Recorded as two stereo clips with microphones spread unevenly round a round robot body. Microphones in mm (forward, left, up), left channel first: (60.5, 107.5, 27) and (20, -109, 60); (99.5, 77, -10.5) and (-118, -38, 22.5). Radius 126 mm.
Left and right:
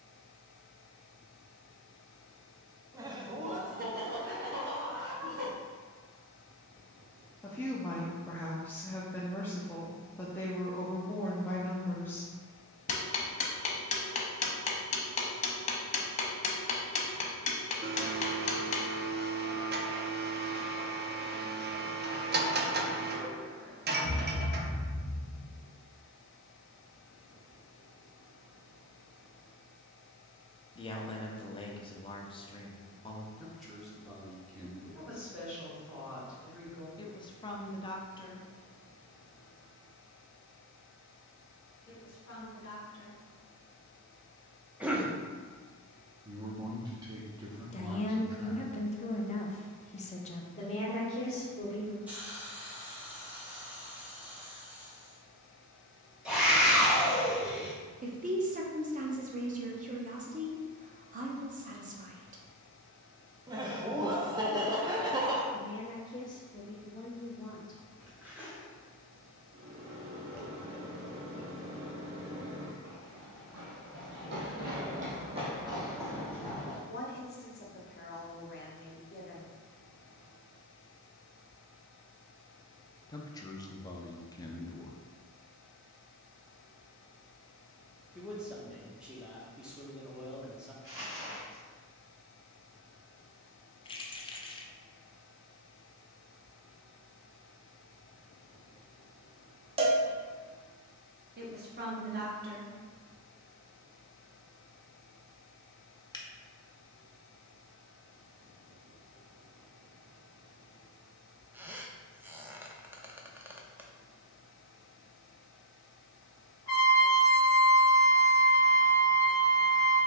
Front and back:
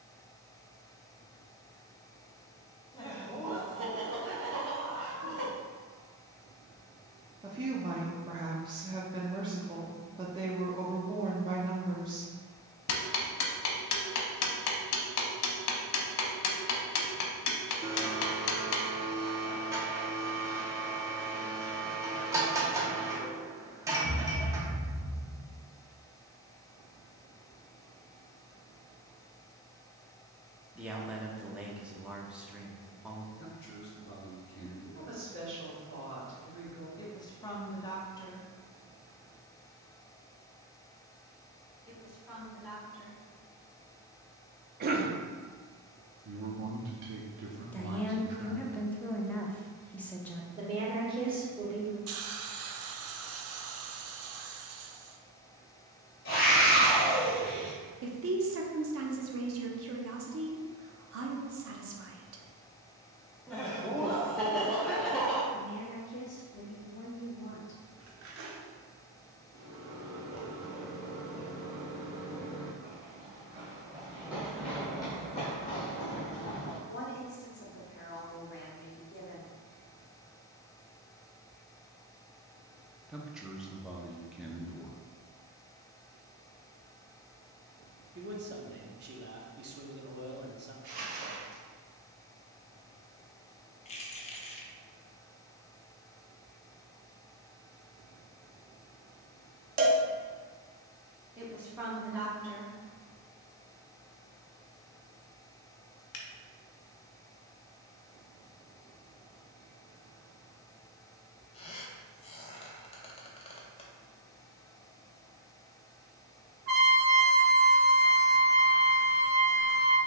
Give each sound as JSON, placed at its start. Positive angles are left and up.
{"t": 2.9, "sound": "laughter", "azimuth_deg": -20, "distance_m": 0.8}
{"t": 7.4, "sound": "a woman speaking", "azimuth_deg": 135, "distance_m": 0.7}
{"t": 12.9, "sound": "ticking", "azimuth_deg": 20, "distance_m": 0.7}
{"t": 17.8, "sound": "a blender", "azimuth_deg": -70, "distance_m": 0.6}
{"t": 24.0, "sound": "a thud", "azimuth_deg": -115, "distance_m": 1.3}
{"t": 30.8, "sound": "a man speaking", "azimuth_deg": 115, "distance_m": 0.7}
{"t": 33.4, "sound": "a man speaking", "azimuth_deg": -5, "distance_m": 1.6}
{"t": 35.0, "sound": "a woman speaking", "azimuth_deg": 170, "distance_m": 1.9}
{"t": 37.0, "sound": "a woman speaking", "azimuth_deg": 65, "distance_m": 0.7}
{"t": 41.9, "sound": "a woman speaking", "azimuth_deg": 120, "distance_m": 1.9}
{"t": 44.8, "sound": "a cough", "azimuth_deg": 165, "distance_m": 0.6}
{"t": 46.2, "sound": "a man speaking", "azimuth_deg": -175, "distance_m": 0.6}
{"t": 47.7, "sound": "a woman speaking", "azimuth_deg": 100, "distance_m": 0.7}
{"t": 50.6, "sound": "a woman speaking", "azimuth_deg": 135, "distance_m": 1.8}
{"t": 52.1, "sound": "a hiss", "azimuth_deg": 175, "distance_m": 0.5}
{"t": 56.2, "sound": "a scream", "azimuth_deg": -5, "distance_m": 2.0}
{"t": 58.0, "sound": "a woman speaking", "azimuth_deg": -150, "distance_m": 0.8}
{"t": 63.5, "sound": "laughter", "azimuth_deg": -35, "distance_m": 0.7}
{"t": 65.5, "sound": "a woman speaking", "azimuth_deg": 35, "distance_m": 0.7}
{"t": 68.0, "sound": "cutlery clinking", "azimuth_deg": 175, "distance_m": 0.9}
{"t": 69.5, "sound": "a microwave", "azimuth_deg": -130, "distance_m": 1.1}
{"t": 72.8, "sound": "running footsteps", "azimuth_deg": -105, "distance_m": 1.8}
{"t": 76.9, "sound": "a woman speaking", "azimuth_deg": 60, "distance_m": 1.0}
{"t": 83.1, "sound": "a man speaking", "azimuth_deg": 110, "distance_m": 0.6}
{"t": 88.2, "sound": "a man speaking", "azimuth_deg": 165, "distance_m": 0.8}
{"t": 90.8, "sound": "crumpling", "azimuth_deg": 180, "distance_m": 1.7}
{"t": 93.8, "sound": "keys jangling", "azimuth_deg": 50, "distance_m": 0.6}
{"t": 99.8, "sound": "a cowbell", "azimuth_deg": -150, "distance_m": 0.7}
{"t": 101.4, "sound": "a woman speaking", "azimuth_deg": -65, "distance_m": 1.0}
{"t": 106.1, "sound": "a finger snap", "azimuth_deg": 15, "distance_m": 0.7}
{"t": 111.5, "sound": "a squeak", "azimuth_deg": -10, "distance_m": 0.6}
{"t": 116.7, "sound": "a trumpet", "azimuth_deg": 160, "distance_m": 1.6}